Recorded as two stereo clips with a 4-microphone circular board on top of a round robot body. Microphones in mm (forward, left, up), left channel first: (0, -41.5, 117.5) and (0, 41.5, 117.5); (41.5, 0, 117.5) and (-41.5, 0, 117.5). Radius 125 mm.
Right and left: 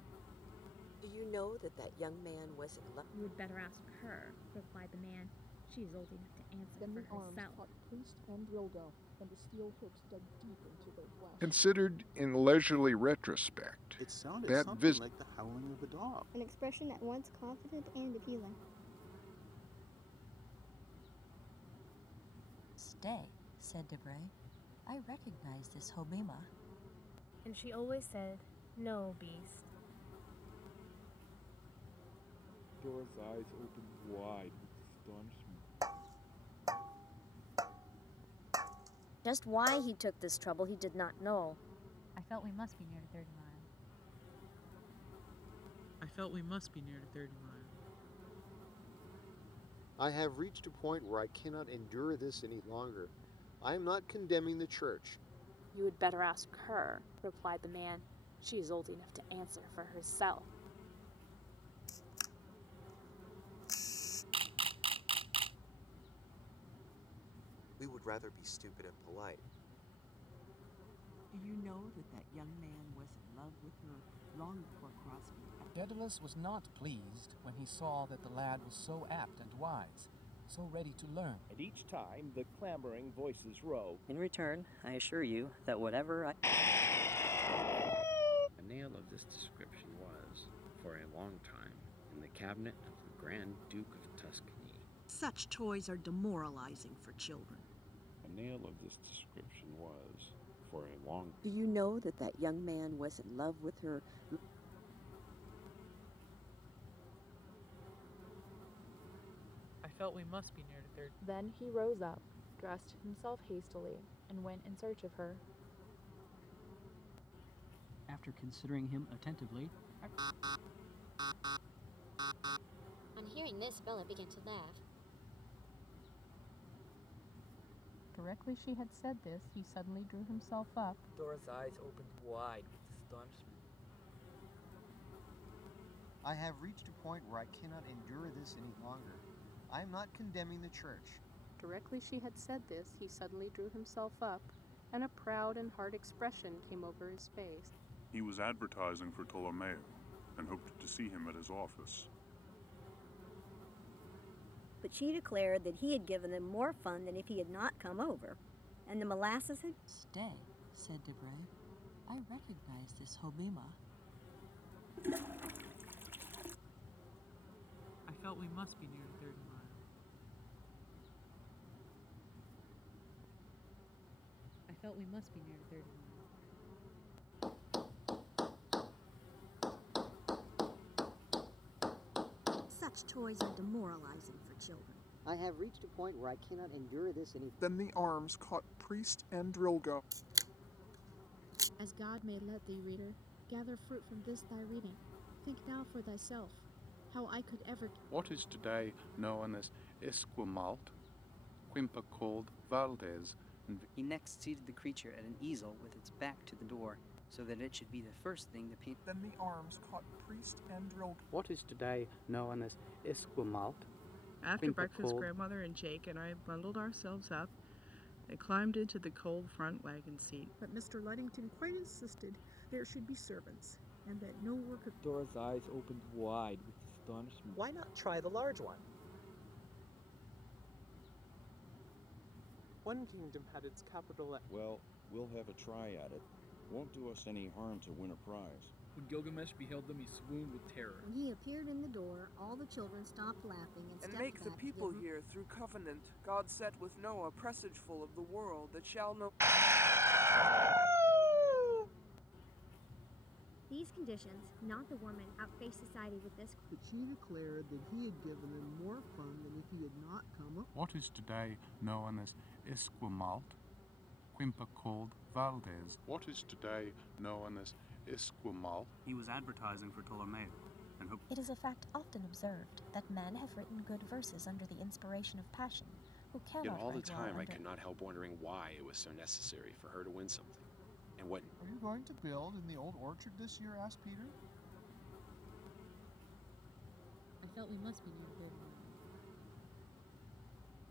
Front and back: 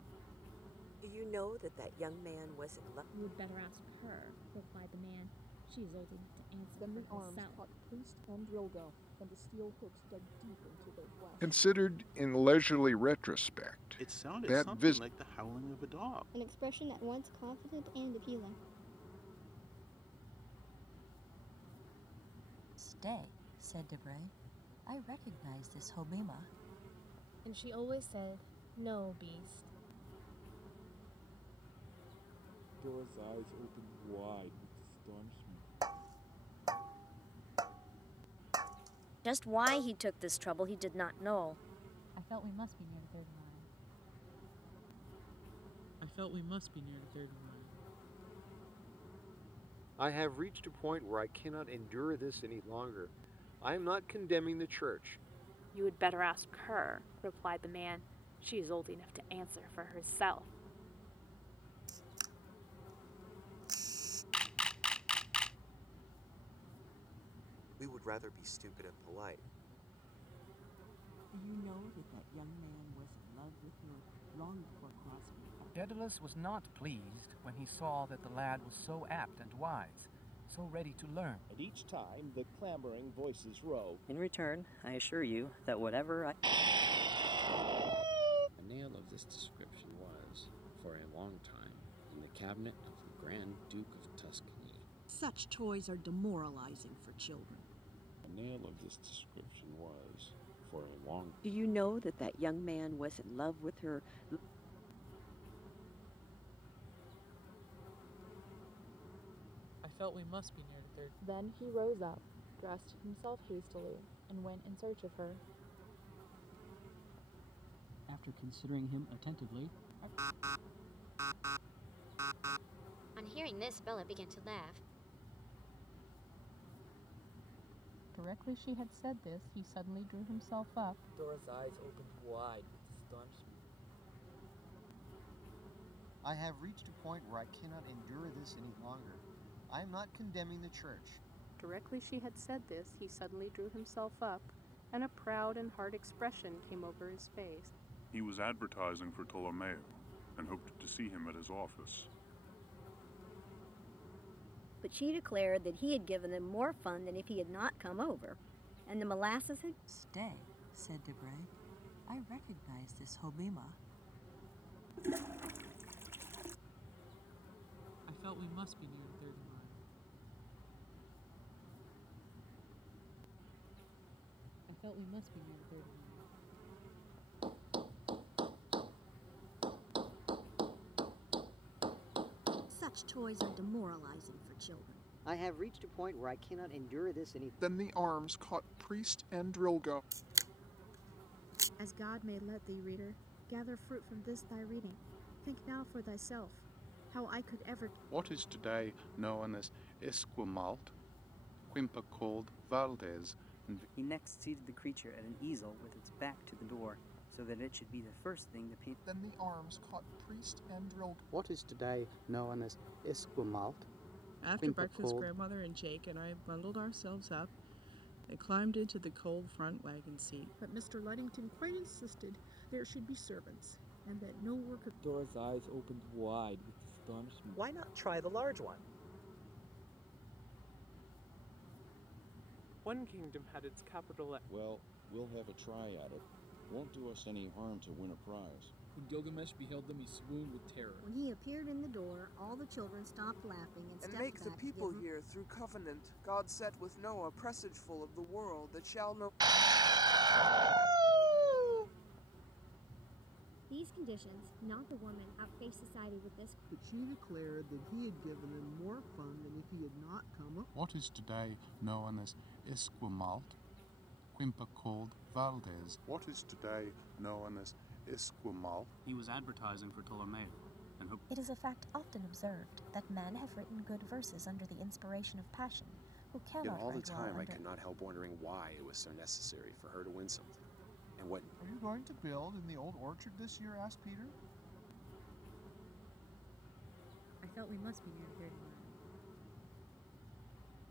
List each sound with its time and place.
1.0 s a woman speaking: 125° right
3.1 s a woman speaking: 165° right
6.8 s a woman speaking: 125° left
11.4 s a man speaking: 45° left
14.0 s a man speaking: 105° left
16.3 s a woman speaking: 145° left
22.8 s a woman speaking: 135° right
27.4 s a woman speaking: 155° right
32.8 s a man speaking: 165° right
35.8 s tapping: 140° left
39.2 s a woman speaking: 90° right
42.2 s a woman speaking: 175° right
46.0 s a woman speaking: 175° right
50.0 s a man speaking: 115° right
55.7 s a woman speaking: 115° left
61.9 s a camera shutter: 140° right
64.3 s a camera shutter: 80° left
67.8 s a man speaking: 130° right
71.3 s a woman speaking: 175° left
75.8 s a man speaking: 110° left
81.5 s a man speaking: 160° left
84.1 s a man speaking: 45° left
86.4 s a scream: 150° right
88.6 s a man speaking: 165° left
95.1 s a woman speaking: 175° left
98.2 s a man speaking: 160° left
101.4 s a woman speaking: 75° left
109.8 s a woman speaking: 160° left
111.2 s a woman speaking: 175° left
118.1 s a man speaking: 175° left
120.2 s an alarm: 125° left
123.2 s a woman speaking: 100° left
128.1 s a woman speaking: 140° right
131.2 s a man speaking: 175° right
136.2 s a man speaking: 140° right
141.6 s a woman speaking: 130° left
148.1 s a man speaking: 50° right
154.8 s a woman speaking: 130° left
159.9 s a woman speaking: 125° left
165.0 s a toilet flushing: 140° left
168.1 s a woman speaking: 160° right
174.7 s a woman speaking: 175° left
177.4 s a thud: straight behind
182.7 s a woman speaking: 140° left
185.2 s a man speaking: 90° left
187.6 s a woman speaking: 105° right
190.1 s a camera shutter: 135° left
191.8 s a woman speaking: 125° left
198.1 s a man speaking: 125° left
204.0 s a man speaking: straight ahead
209.1 s a woman speaking: 150° left
211.3 s a man speaking: 155° right
214.4 s a woman speaking: 165° left
220.6 s a woman speaking: 140° left
225.0 s a man speaking: 165° right
227.6 s a man speaking: 130° left
232.8 s a woman speaking: 120° left
234.5 s a man speaking: 155° right
239.0 s a man speaking: 165° right
241.0 s a woman speaking: 130° left
244.0 s a woman speaking: 35° left
249.4 s a scream: 150° left
253.7 s a woman speaking: 170° right
256.7 s a woman speaking: 135° left
260.8 s a man speaking: 155° left
266.1 s a man speaking: 160° right
269.1 s a man speaking: 150° left
271.3 s a woman speaking: 130° right
276.6 s a man speaking: 165° left
281.6 s a man speaking: 135° left
287.4 s a woman speaking: 120° left